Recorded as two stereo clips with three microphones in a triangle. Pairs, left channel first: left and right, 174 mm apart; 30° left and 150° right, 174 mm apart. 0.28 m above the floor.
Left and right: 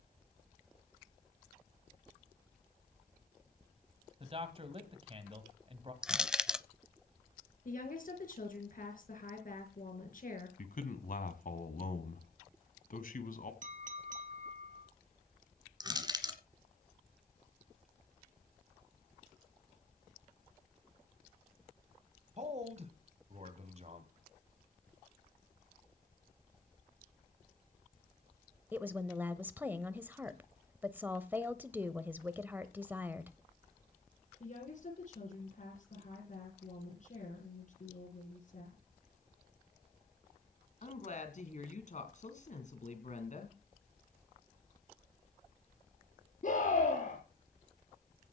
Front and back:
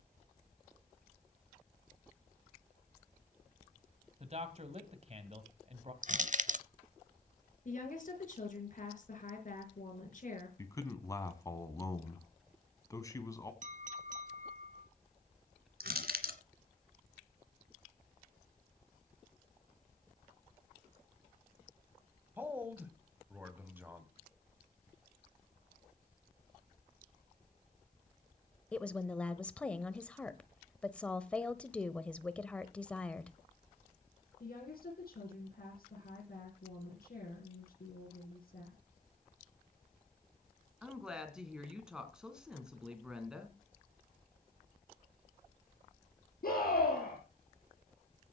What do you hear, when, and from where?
4.2 s a man speaking: 125° right, 2 m
6.0 s crushing: 175° right, 0.7 m
7.7 s a woman speaking: 60° left, 5 m
10.6 s a man speaking: 95° left, 2 m
13.6 s a clink: 120° right, 1.3 m
15.8 s crushing: 155° right, 2 m
22.4 s a man speaking: 75° right, 2 m
28.7 s a woman speaking: 40° right, 0.9 m
34.4 s a woman speaking: 50° left, 8.5 m
40.8 s a woman speaking: 125° left, 2.5 m
46.4 s a scream: 50° left, 8.5 m